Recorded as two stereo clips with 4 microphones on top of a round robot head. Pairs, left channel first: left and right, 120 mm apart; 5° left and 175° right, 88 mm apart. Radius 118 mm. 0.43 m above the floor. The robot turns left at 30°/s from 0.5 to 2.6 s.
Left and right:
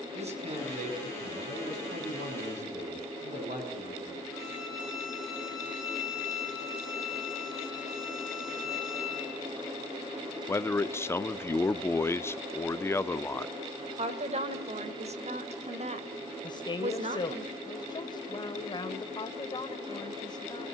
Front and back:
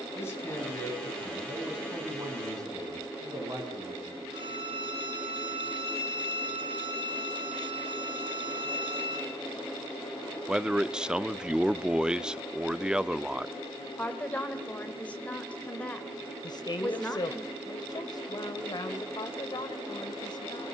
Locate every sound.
0.1 s a man speaking: 60° right, 6.5 m; by 4.2 s 120° right, 6.5 m
4.3 s a violin: straight behind, 7 m
10.5 s a man speaking: 115° left, 0.8 m
14.0 s a woman speaking: 70° right, 2.5 m
16.4 s a woman speaking: 40° left, 2 m
19.1 s a woman speaking: 45° left, 2 m